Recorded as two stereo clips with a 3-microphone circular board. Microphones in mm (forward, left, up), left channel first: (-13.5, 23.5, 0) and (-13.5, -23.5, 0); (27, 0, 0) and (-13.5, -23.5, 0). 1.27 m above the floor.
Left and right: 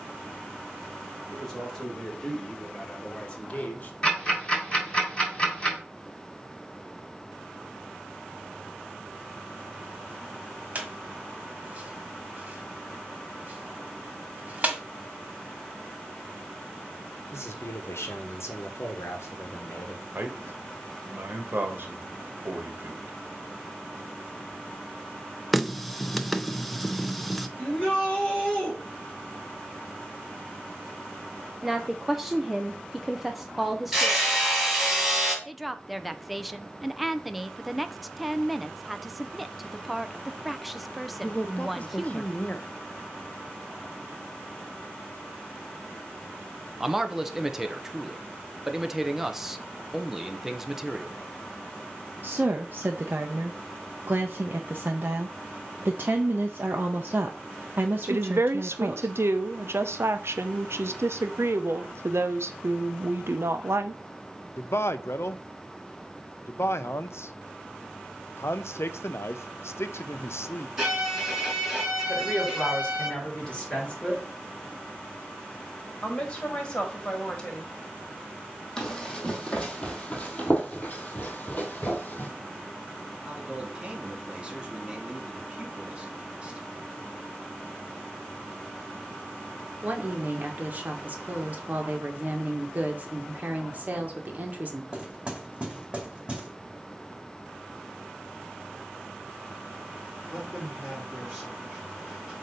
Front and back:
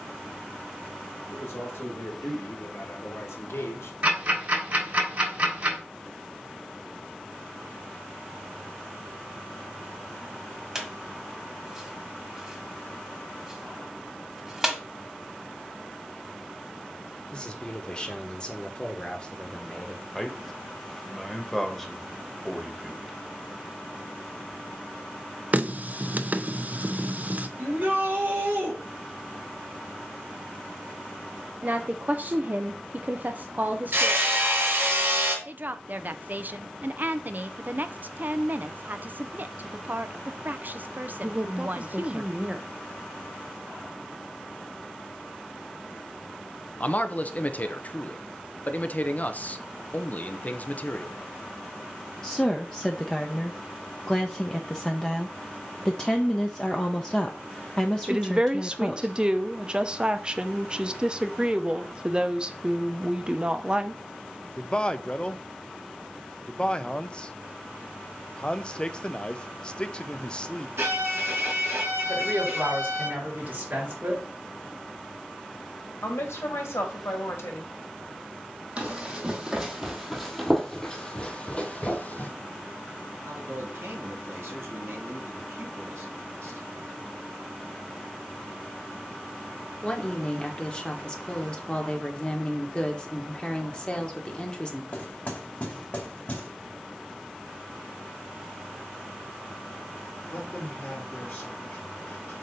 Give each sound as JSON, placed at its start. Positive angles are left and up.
{"t": 1.3, "sound": "a man speaking", "azimuth_deg": 5, "distance_m": 2.5}
{"t": 4.0, "sound": "ticking", "azimuth_deg": 155, "distance_m": 3.0}
{"t": 10.8, "sound": "a squeak", "azimuth_deg": -75, "distance_m": 1.3}
{"t": 17.3, "sound": "a man speaking", "azimuth_deg": 100, "distance_m": 1.0}
{"t": 20.1, "sound": "a man speaking", "azimuth_deg": -55, "distance_m": 1.3}
{"t": 25.5, "sound": "a running tap", "azimuth_deg": 180, "distance_m": 0.5}
{"t": 27.6, "sound": "a shout", "azimuth_deg": 160, "distance_m": 2.5}
{"t": 31.6, "sound": "a woman speaking", "azimuth_deg": -175, "distance_m": 0.6}
{"t": 33.9, "sound": "hammering", "azimuth_deg": -175, "distance_m": 2.0}
{"t": 35.5, "sound": "a woman speaking", "azimuth_deg": 180, "distance_m": 0.5}
{"t": 41.2, "sound": "a woman speaking", "azimuth_deg": 150, "distance_m": 0.7}
{"t": 46.8, "sound": "a man speaking", "azimuth_deg": -10, "distance_m": 0.7}
{"t": 52.2, "sound": "a woman speaking", "azimuth_deg": -45, "distance_m": 0.6}
{"t": 58.1, "sound": "a woman speaking", "azimuth_deg": -80, "distance_m": 0.6}
{"t": 64.6, "sound": "a man speaking", "azimuth_deg": 95, "distance_m": 0.5}
{"t": 70.8, "sound": "a violin", "azimuth_deg": -170, "distance_m": 3.5}
{"t": 72.1, "sound": "a woman speaking", "azimuth_deg": 160, "distance_m": 4.0}
{"t": 76.0, "sound": "a woman speaking", "azimuth_deg": 25, "distance_m": 2.0}
{"t": 78.8, "sound": "running footsteps", "azimuth_deg": 160, "distance_m": 1.9}
{"t": 83.2, "sound": "a man speaking", "azimuth_deg": -160, "distance_m": 2.5}
{"t": 89.8, "sound": "a woman speaking", "azimuth_deg": -35, "distance_m": 1.4}
{"t": 94.9, "sound": "knocking", "azimuth_deg": -20, "distance_m": 2.5}
{"t": 100.3, "sound": "a man speaking", "azimuth_deg": -10, "distance_m": 2.5}